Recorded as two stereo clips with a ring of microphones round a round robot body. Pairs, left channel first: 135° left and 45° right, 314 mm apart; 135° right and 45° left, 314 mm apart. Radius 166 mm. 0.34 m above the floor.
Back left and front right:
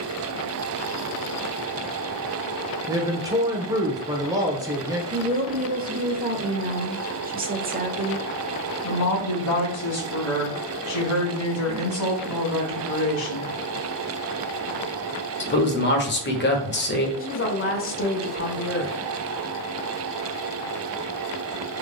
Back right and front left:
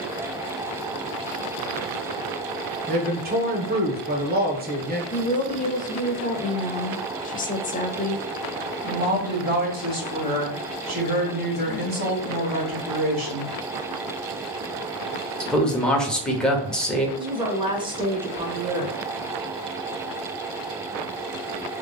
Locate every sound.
2.9 s a man speaking: 25° left, 1.0 m
5.1 s a woman speaking: 85° right, 1.0 m
8.8 s a woman speaking: 100° left, 2 m
15.4 s a man speaking: 140° left, 1.2 m
17.2 s a woman speaking: 115° left, 1.2 m